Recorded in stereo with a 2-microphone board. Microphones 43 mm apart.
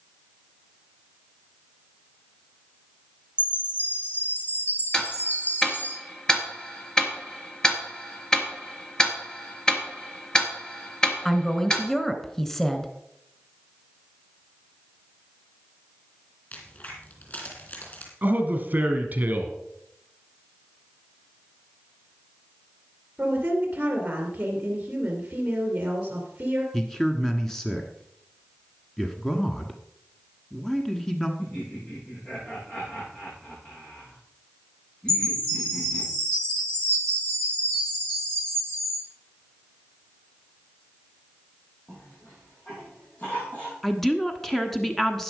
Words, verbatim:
I'm going to Europe, he said. Oh, the fairy tale. From within the caravan came inhuman female yells of fear. He cured many sick. If God, why did he not... I do not care to be absolute.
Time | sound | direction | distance
3.4 | a chime | 45° left (ahead or behind) | 2 m
4.9 | ticking | 15° left (ahead or behind) | 1.7 m
11.2 | a woman speaking | 10° left (ahead or behind) | 1.2 m
16.5 | a crack | 45° left (ahead or behind) | 3.5 m
18.2 | a man speaking | 35° right (ahead or behind) | 2 m
23.2 | a woman speaking | 25° right (ahead or behind) | 3 m
26.7 | a man speaking | 10° left (ahead or behind) | 1.2 m
31.4 | laughter | 45° left (ahead or behind) | 8 m
35.1 | a chime | 20° left (ahead or behind) | 9 m
41.9 | a cough | 35° left (ahead or behind) | 7 m
43.8 | a woman speaking | 5° left (ahead or behind) | 1.1 m